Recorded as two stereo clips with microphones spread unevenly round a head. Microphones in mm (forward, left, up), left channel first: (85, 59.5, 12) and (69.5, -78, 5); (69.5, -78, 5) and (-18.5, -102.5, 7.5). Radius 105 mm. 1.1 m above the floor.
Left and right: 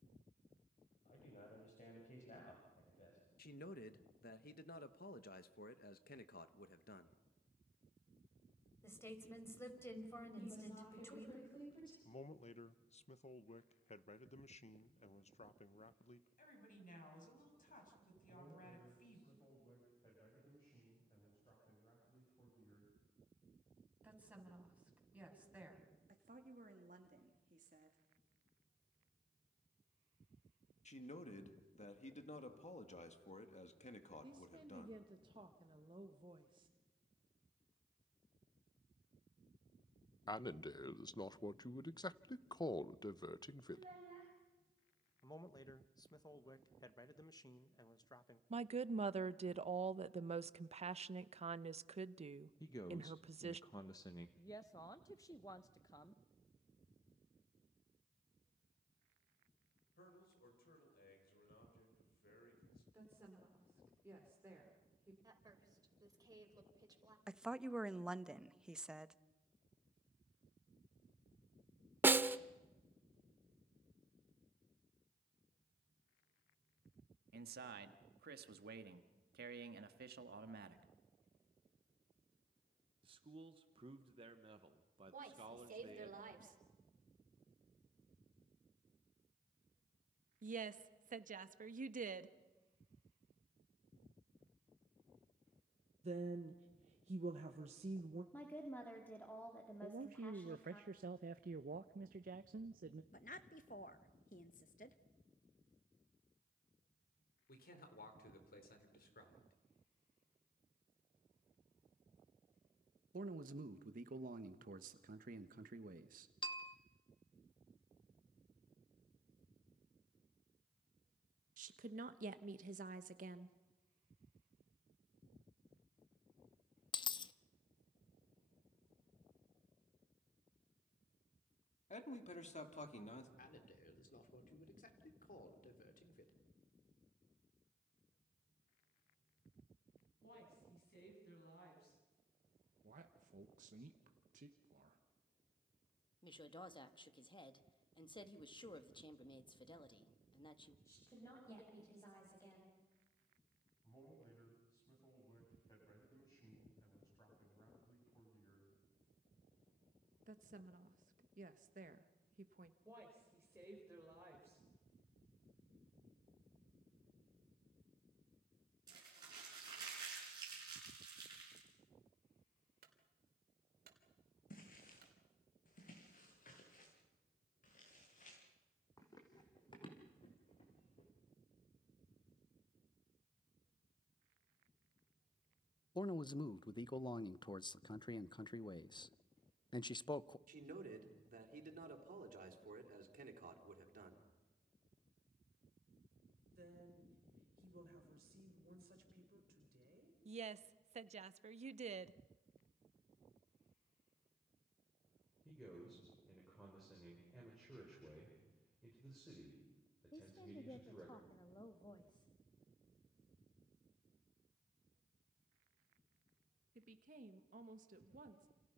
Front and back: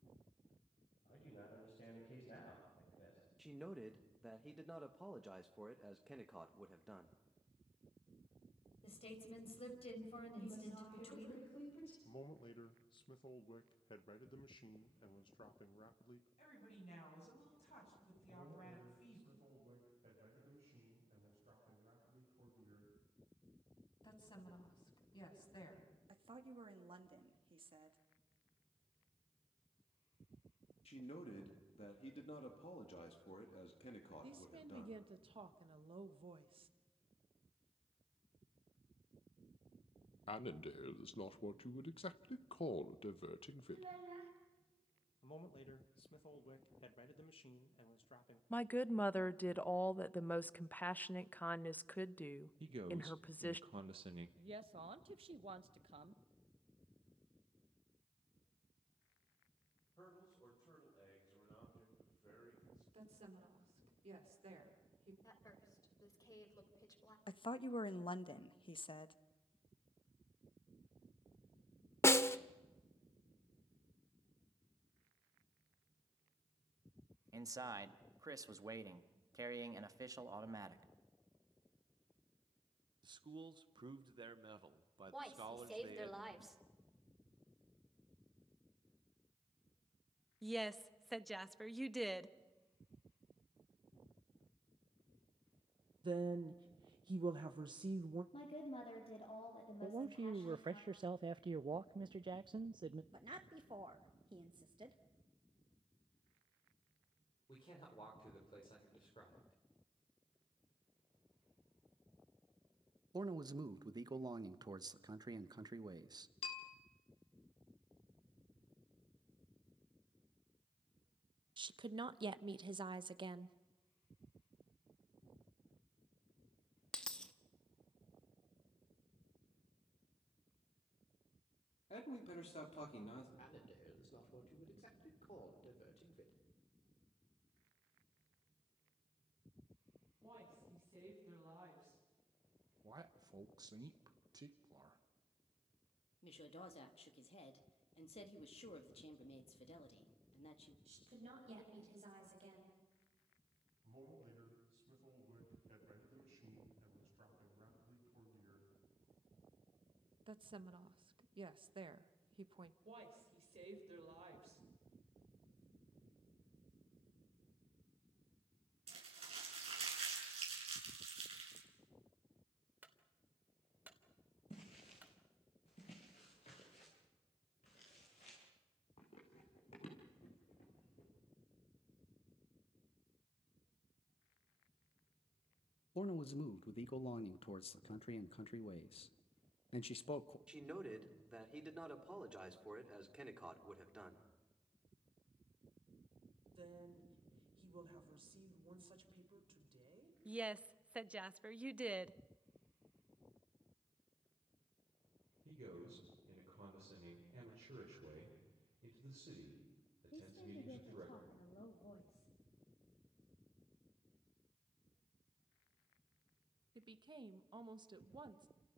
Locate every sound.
1.1 s a man speaking: 55° left, 5 m
3.4 s a man speaking: 105° left, 1.1 m
8.8 s a woman speaking: 10° left, 5 m
10.4 s a woman speaking: 30° left, 8 m
12.1 s a man speaking: 50° left, 1.1 m
16.4 s a woman speaking: 60° left, 7 m
18.3 s a man speaking: 155° left, 6.5 m
24.0 s a woman speaking: 15° right, 7 m
26.1 s a woman speaking: 145° right, 2.5 m
30.9 s a man speaking: 50° left, 2 m
34.2 s a woman speaking: 160° right, 1.5 m
40.3 s a man speaking: 20° left, 0.8 m
43.7 s a child speaking: 160° right, 5 m
45.2 s a man speaking: 20° left, 1.4 m
48.5 s a woman speaking: 55° right, 0.9 m
52.6 s a man speaking: 155° left, 0.9 m
54.4 s a woman speaking: 155° left, 0.6 m
60.0 s a man speaking: 90° left, 5.5 m
62.9 s a woman speaking: 175° right, 4.5 m
65.2 s a woman speaking: 35° right, 5.5 m
67.3 s a woman speaking: 10° right, 1.1 m
72.0 s a snare drum: 25° right, 0.8 m
77.3 s a man speaking: 110° right, 1.6 m
83.0 s a man speaking: 145° right, 1.1 m
85.1 s a woman speaking: 75° right, 3.5 m
90.4 s a woman speaking: 75° right, 1.3 m
96.0 s a woman speaking: 140° right, 1.1 m
98.3 s a woman speaking: 5° left, 3 m
99.8 s a man speaking: 125° right, 0.6 m
103.1 s a woman speaking: 135° left, 1.0 m
107.5 s a man speaking: 80° left, 4 m
113.1 s a man speaking: 120° right, 1.3 m
116.4 s a bell: 30° left, 1.7 m
121.6 s a woman speaking: 135° right, 1.0 m
126.9 s a dropped coin: 95° left, 0.5 m
131.9 s a man speaking: 50° left, 2.5 m
133.4 s a man speaking: 65° left, 3 m
140.2 s a woman speaking: 125° left, 7.5 m
142.8 s a man speaking: 125° right, 1.2 m
146.2 s a woman speaking: 30° left, 1.9 m
150.8 s a woman speaking: 160° left, 6.5 m
153.8 s a man speaking: 160° left, 7.5 m
160.3 s a woman speaking: 140° right, 1.2 m
162.8 s a woman speaking: 175° right, 5 m
168.9 s crumpling: 170° right, 6 m
172.8 s a clunk: 95° right, 3.5 m
174.5 s footsteps: 75° left, 4.5 m; by 178.3 s 60° left, 8.5 m
179.0 s running footsteps: 20° left, 4 m; by 181.1 s 45° left, 5 m
185.9 s a man speaking: 25° left, 0.7 m
190.5 s a man speaking: 85° right, 4 m
196.6 s a woman speaking: 145° right, 4 m
200.2 s a woman speaking: 90° right, 0.7 m
205.4 s a man speaking: 175° left, 5 m
210.1 s a woman speaking: 25° left, 1.7 m
216.8 s a woman speaking: 130° right, 1.6 m